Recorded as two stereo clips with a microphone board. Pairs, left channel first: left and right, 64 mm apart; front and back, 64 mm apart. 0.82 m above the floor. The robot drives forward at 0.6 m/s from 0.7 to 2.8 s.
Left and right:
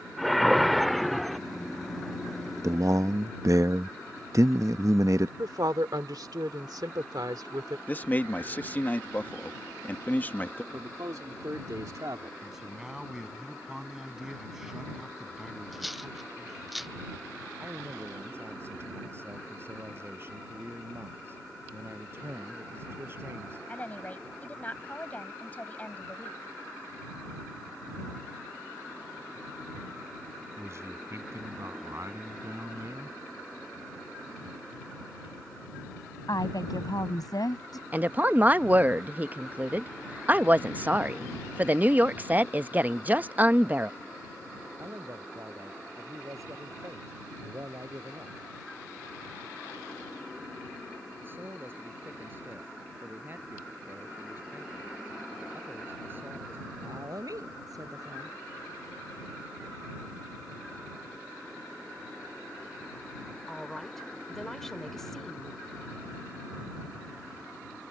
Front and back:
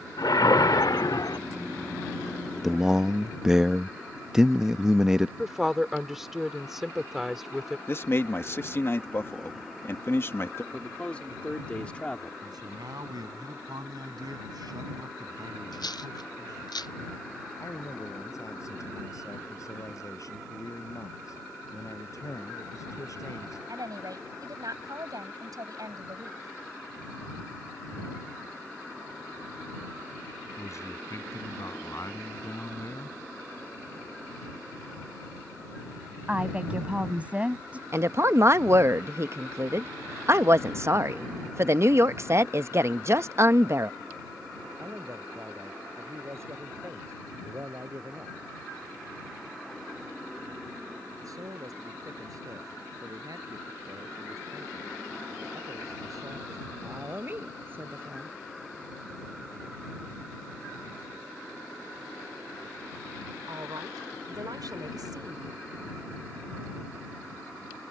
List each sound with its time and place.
0.2 s a whoosh: straight ahead
2.6 s a man speaking: 90° right; by 5.3 s 100° right
5.4 s a woman speaking: 95° right
7.9 s a man speaking: 35° left
10.7 s a man speaking: 70° right
12.4 s a man speaking: 175° right
15.7 s a dropped coin: straight ahead
17.6 s a man speaking: 35° right
23.7 s a woman speaking: 155° left
30.6 s a man speaking: 45° right
36.3 s a woman speaking: 110° left
37.9 s a woman speaking: 150° right
44.8 s a man speaking: 130° right
51.2 s a man speaking: 150° right
56.8 s a woman speaking: 120° right
63.5 s a woman speaking: 175° left